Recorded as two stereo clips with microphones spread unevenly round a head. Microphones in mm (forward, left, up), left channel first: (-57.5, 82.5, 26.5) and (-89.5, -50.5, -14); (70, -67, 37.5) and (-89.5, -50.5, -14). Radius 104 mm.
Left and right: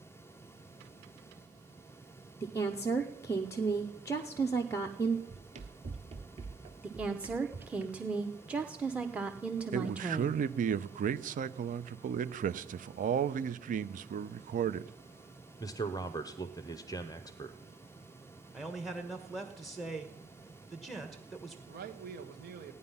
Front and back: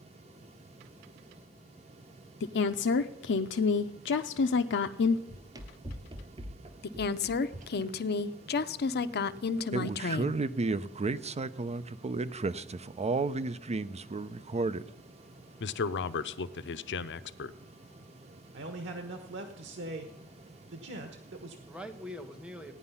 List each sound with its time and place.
2.4 s a woman speaking: 5° right, 0.5 m
5.3 s running footsteps: 100° right, 1.7 m; by 7.8 s 160° left, 1.6 m
6.8 s a woman speaking: 20° right, 0.7 m
9.7 s a man speaking: 135° right, 0.7 m
15.6 s a man speaking: straight ahead, 0.6 m
18.5 s a man speaking: 165° left, 1.3 m
21.7 s a man speaking: 100° right, 1.6 m